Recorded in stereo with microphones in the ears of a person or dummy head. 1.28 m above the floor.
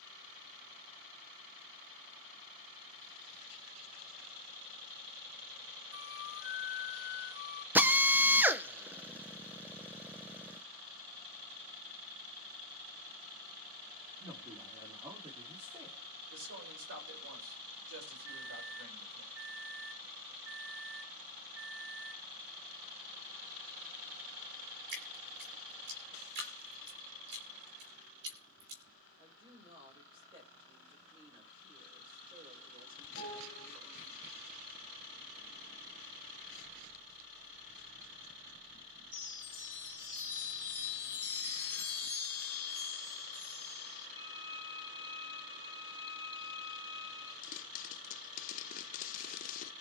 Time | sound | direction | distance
5.9 | a flute | 60° left (ahead or behind) | 0.9 m
7.8 | a drill | 5° right (ahead or behind) | 0.8 m
14.2 | a man speaking | 25° right (ahead or behind) | 3 m
16.3 | a man speaking | 85° right | 6 m
18.2 | a microwave | 85° right | 7.5 m
24.9 | dripping | 65° right (ahead or behind) | 2.5 m
29.2 | a woman speaking | 35° right (ahead or behind) | 5 m
33.1 | a piano | 70° right (ahead or behind) | 7.5 m
39.1 | a chime | 50° right (ahead or behind) | 8 m
44.2 | a violin | 35° right (ahead or behind) | 8 m
47.4 | a pop | 55° left (ahead or behind) | 0.6 m